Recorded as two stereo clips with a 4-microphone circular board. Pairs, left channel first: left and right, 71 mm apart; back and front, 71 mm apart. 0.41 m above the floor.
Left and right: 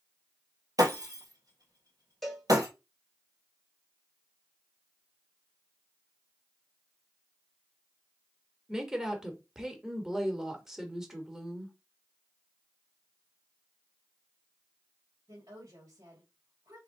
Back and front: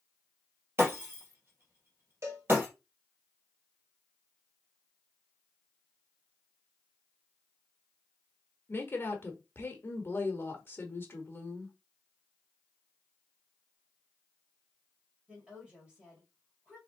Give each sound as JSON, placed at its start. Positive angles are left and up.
{"t": 0.8, "sound": "breaking glass", "azimuth_deg": -60, "distance_m": 2.5}
{"t": 2.2, "sound": "a cowbell", "azimuth_deg": 0, "distance_m": 1.6}
{"t": 8.7, "sound": "a woman speaking", "azimuth_deg": -170, "distance_m": 1.1}
{"t": 15.3, "sound": "a woman speaking", "azimuth_deg": -70, "distance_m": 2.0}